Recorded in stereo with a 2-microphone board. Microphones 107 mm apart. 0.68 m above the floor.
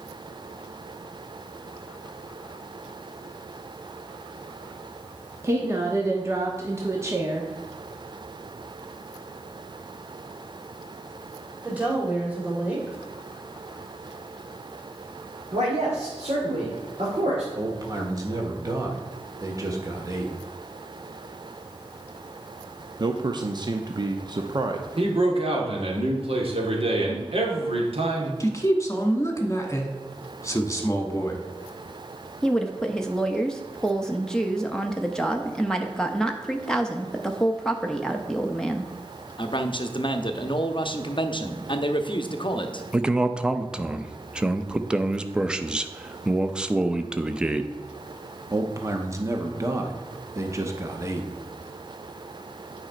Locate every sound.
5.4 s a woman speaking: 25° right (ahead or behind), 1.0 m
11.6 s a woman speaking: 15° right (ahead or behind), 2.5 m
15.5 s a man speaking: 70° right (ahead or behind), 2 m
17.6 s a man speaking: 35° right (ahead or behind), 1.6 m
23.0 s a man speaking: 45° right (ahead or behind), 0.6 m
25.0 s a man speaking: 65° right (ahead or behind), 2.0 m
28.4 s a man speaking: 30° left (ahead or behind), 1.4 m
32.4 s a woman speaking: 5° left (ahead or behind), 0.7 m
39.4 s a man speaking: 50° left (ahead or behind), 0.8 m
42.9 s a man speaking: 10° right (ahead or behind), 0.5 m
48.5 s a man speaking: 30° right (ahead or behind), 1.0 m